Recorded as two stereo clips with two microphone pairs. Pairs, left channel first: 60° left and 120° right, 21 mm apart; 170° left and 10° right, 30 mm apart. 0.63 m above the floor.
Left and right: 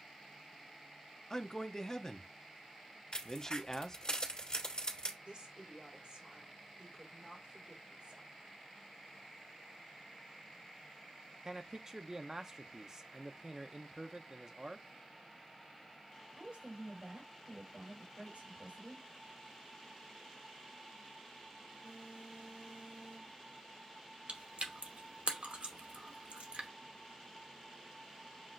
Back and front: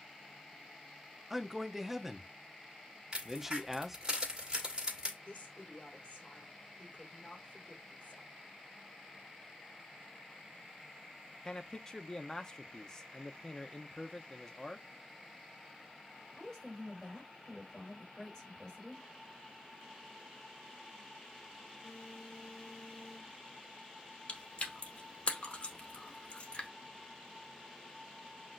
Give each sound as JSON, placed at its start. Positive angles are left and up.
{"t": 1.3, "sound": "a man speaking", "azimuth_deg": 55, "distance_m": 0.5}
{"t": 3.1, "sound": "a crack", "azimuth_deg": 40, "distance_m": 1.8}
{"t": 5.2, "sound": "a woman speaking", "azimuth_deg": -130, "distance_m": 2.0}
{"t": 11.4, "sound": "a man speaking", "azimuth_deg": -135, "distance_m": 0.5}
{"t": 16.4, "sound": "a woman speaking", "azimuth_deg": -115, "distance_m": 4.0}
{"t": 21.8, "sound": "a phone buzzing", "azimuth_deg": -135, "distance_m": 2.0}
{"t": 24.3, "sound": "chewing", "azimuth_deg": -135, "distance_m": 0.9}